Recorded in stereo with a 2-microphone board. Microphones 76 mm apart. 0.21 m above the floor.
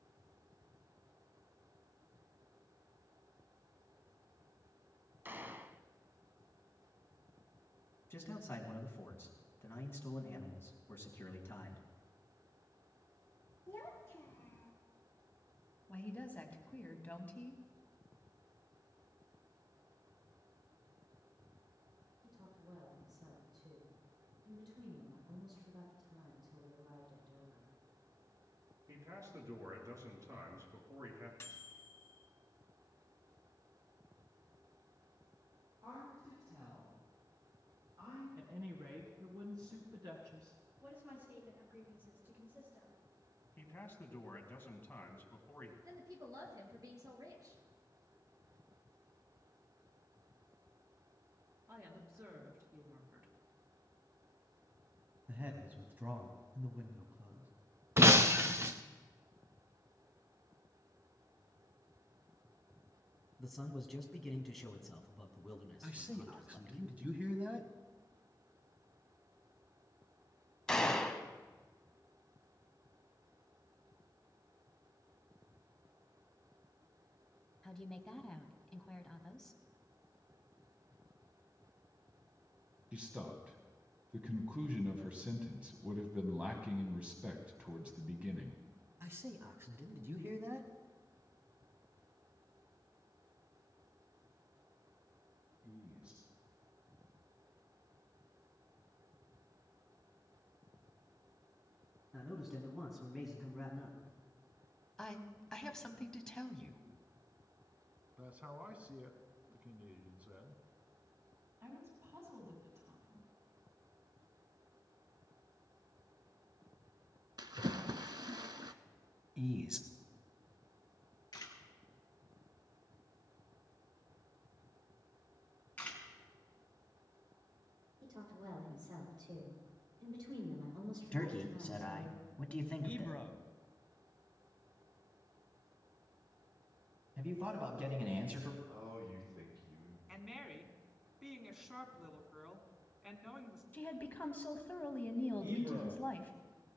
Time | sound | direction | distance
5.2 | a gunshot | 30° right (ahead or behind) | 0.6 m
8.1 | a man speaking | 30° left (ahead or behind) | 2.5 m
13.7 | a child speaking | 30° left (ahead or behind) | 3 m
15.9 | a woman speaking | 20° left (ahead or behind) | 1.5 m
22.2 | a woman speaking | 75° right (ahead or behind) | 8 m
28.9 | a man speaking | 45° right (ahead or behind) | 3.5 m
31.4 | a microwave | 35° left (ahead or behind) | 1.2 m
35.8 | a woman speaking | 65° right (ahead or behind) | 7.5 m
38.4 | a woman speaking | 55° right (ahead or behind) | 2.5 m
40.8 | a woman speaking | 25° right (ahead or behind) | 5 m
43.6 | a man speaking | 25° left (ahead or behind) | 1.8 m
45.9 | a woman speaking | 55° right (ahead or behind) | 4 m
51.7 | a woman speaking | 40° right (ahead or behind) | 3 m
55.3 | a man speaking | 25° right (ahead or behind) | 1.3 m
58.0 | breaking glass | 35° right (ahead or behind) | 1.2 m
63.4 | a man speaking | centre (ahead or behind) | 1.4 m
65.8 | a man speaking | 20° right (ahead or behind) | 1.5 m
70.7 | a gunshot | 10° left (ahead or behind) | 1.1 m
77.6 | a woman speaking | 5° left (ahead or behind) | 1.1 m
82.9 | a man speaking | 15° right (ahead or behind) | 1.2 m
89.0 | a man speaking | 35° right (ahead or behind) | 1.2 m
95.6 | a man speaking | 15° right (ahead or behind) | 2.5 m
102.1 | a man speaking | 5° right (ahead or behind) | 2 m
105.0 | a woman speaking | 10° left (ahead or behind) | 1.1 m
108.2 | a man speaking | 20° right (ahead or behind) | 1.4 m
111.6 | a woman speaking | 40° right (ahead or behind) | 6.5 m
117.4 | a splash | 70° right (ahead or behind) | 0.6 m
119.4 | a man speaking | 10° right (ahead or behind) | 1.0 m
121.3 | a camera shutter | 60° left (ahead or behind) | 2.5 m
125.8 | a camera shutter | 20° left (ahead or behind) | 2.5 m
128.0 | a woman speaking | 75° right (ahead or behind) | 6 m
131.1 | a man speaking | 15° left (ahead or behind) | 1.5 m
132.8 | a man speaking | 20° left (ahead or behind) | 1.1 m
137.2 | a man speaking | 20° right (ahead or behind) | 1.5 m
138.7 | a man speaking | 80° right | 7.5 m
140.1 | a woman speaking | 5° right (ahead or behind) | 1.6 m
143.7 | a woman speaking | 25° left (ahead or behind) | 1.2 m
145.4 | a man speaking | 50° right (ahead or behind) | 8.5 m